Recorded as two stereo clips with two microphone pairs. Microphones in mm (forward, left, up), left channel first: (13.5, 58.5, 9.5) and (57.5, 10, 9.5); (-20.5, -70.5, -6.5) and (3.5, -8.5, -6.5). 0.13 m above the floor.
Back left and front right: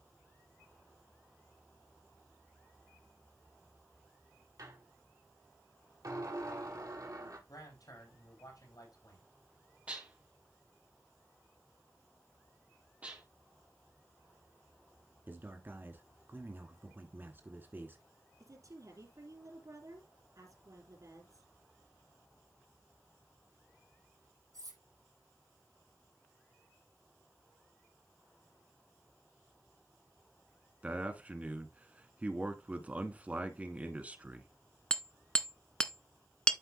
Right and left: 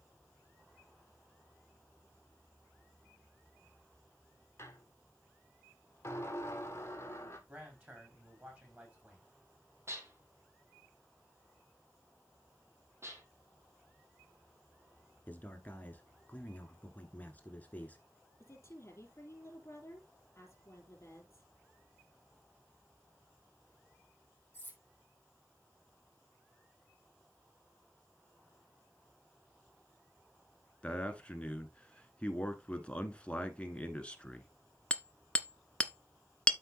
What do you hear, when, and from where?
4.6 s a squeak: 65° right, 1.5 m
7.5 s a man speaking: 130° left, 4.5 m
9.9 s dishes clattering: 20° left, 2.5 m
15.3 s a man speaking: 70° right, 1.2 m
18.4 s a woman speaking: 65° right, 3 m
24.5 s cutlery clinking: 50° right, 3 m
30.8 s a man speaking: 75° right, 1.1 m
34.9 s hammering: 165° right, 0.6 m